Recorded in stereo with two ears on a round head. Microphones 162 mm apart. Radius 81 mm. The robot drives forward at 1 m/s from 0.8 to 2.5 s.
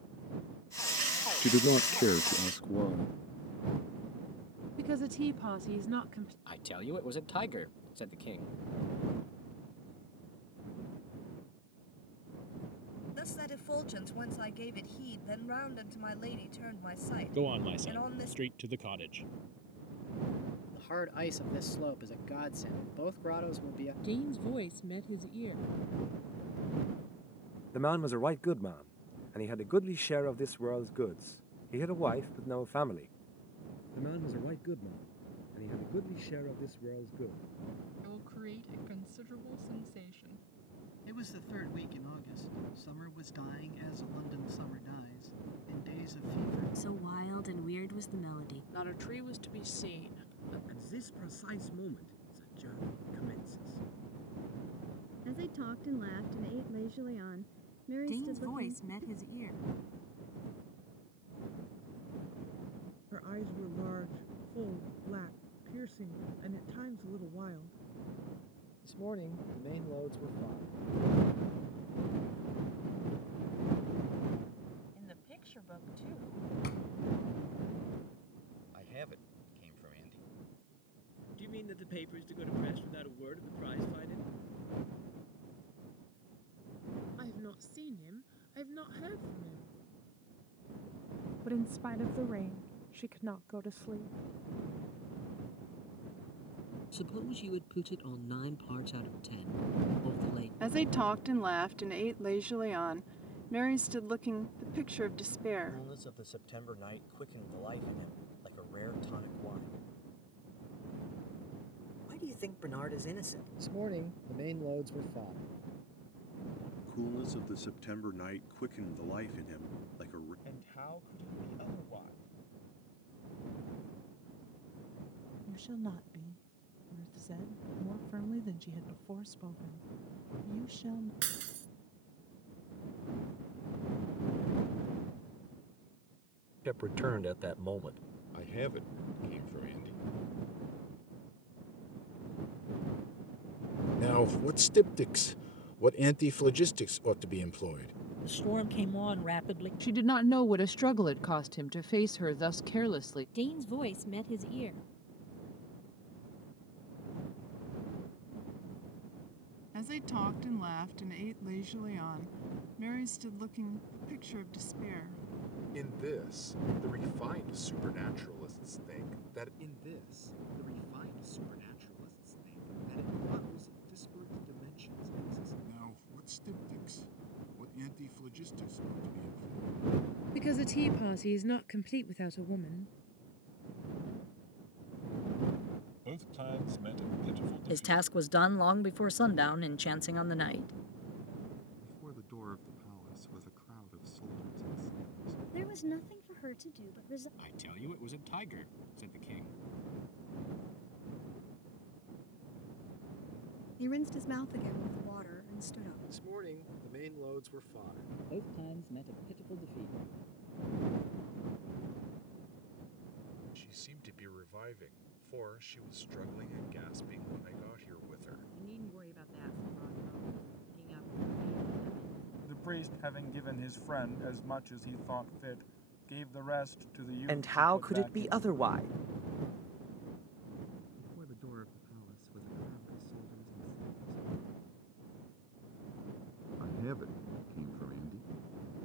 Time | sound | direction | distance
1.4 | a man speaking | 45° left (ahead or behind) | ?
4.8 | a woman speaking | 70° right (ahead or behind) | ?
6.5 | a man speaking | 30° left (ahead or behind) | ?
13.2 | a woman speaking | 55° left (ahead or behind) | ?
17.4 | a man speaking | 40° right (ahead or behind) | ?
20.8 | a man speaking | 50° left (ahead or behind) | ?
24.0 | a woman speaking | 30° left (ahead or behind) | ?
27.7 | a man speaking | 10° left (ahead or behind) | ?
34.0 | a man speaking | 70° left (ahead or behind) | ?
38.0 | a woman speaking | 75° right (ahead or behind) | ?
41.1 | a man speaking | 80° left | ?
46.8 | a woman speaking | 65° left (ahead or behind) | ?
48.7 | a woman speaking | 65° left (ahead or behind) | ?
50.7 | a man speaking | 80° left | ?
55.2 | a woman speaking | 50° right (ahead or behind) | ?
58.1 | a woman speaking | 15° left (ahead or behind) | ?
63.1 | a woman speaking | 35° right (ahead or behind) | ?
68.8 | a man speaking | 25° left (ahead or behind) | ?
75.0 | a woman speaking | 5° left (ahead or behind) | ?
76.6 | a drawer | 60° left (ahead or behind) | ?
78.7 | a man speaking | 50° right (ahead or behind) | ?
81.4 | a man speaking | 45° left (ahead or behind) | ?
87.2 | a woman speaking | 20° right (ahead or behind) | ?
91.5 | a woman speaking | 10° right (ahead or behind) | ?
96.9 | a man speaking | 35° left (ahead or behind) | ?
100.6 | a woman speaking | 10° right (ahead or behind) | ?
105.7 | a man speaking | 30° left (ahead or behind) | ?
112.1 | a man speaking | 15° left (ahead or behind) | ?
113.6 | a man speaking | 25° right (ahead or behind) | ?
116.8 | a man speaking | 60° left (ahead or behind) | ?
120.5 | a man speaking | 40° left (ahead or behind) | ?
125.5 | a woman speaking | 20° right (ahead or behind) | ?
131.2 | breaking glass | 70° right (ahead or behind) | ?
136.7 | a man speaking | 10° right (ahead or behind) | ?
138.3 | a man speaking | 45° left (ahead or behind) | ?
144.0 | a man speaking | 45° left (ahead or behind) | ?
148.2 | a man speaking | 40° left (ahead or behind) | ?
149.8 | a woman speaking | 20° left (ahead or behind) | ?
153.3 | a woman speaking | 30° left (ahead or behind) | ?
159.7 | a woman speaking | 45° right (ahead or behind) | ?
165.7 | a man speaking | centre (ahead or behind) | ?
169.6 | a man speaking | 40° right (ahead or behind) | ?
175.7 | a man speaking | 50° right (ahead or behind) | ?
180.3 | a woman speaking | 60° left (ahead or behind) | ?
186.1 | a man speaking | 40° right (ahead or behind) | ?
187.7 | a man speaking | 70° left (ahead or behind) | ?
191.8 | a man speaking | centre (ahead or behind) | ?
195.5 | a woman speaking | 40° left (ahead or behind) | ?
197.4 | a man speaking | 40° left (ahead or behind) | ?
203.8 | a woman speaking | 65° left (ahead or behind) | ?
206.1 | a man speaking | 70° right (ahead or behind) | ?
208.3 | a man speaking | 35° left (ahead or behind) | ?
213.6 | a man speaking | 60° right (ahead or behind) | ?
218.6 | a woman speaking | 5° right (ahead or behind) | ?
222.4 | a man speaking | 15° left (ahead or behind) | ?
227.3 | a man speaking | 15° right (ahead or behind) | ?
231.0 | a man speaking | 80° right | ?
236.6 | a man speaking | 20° right (ahead or behind) | ?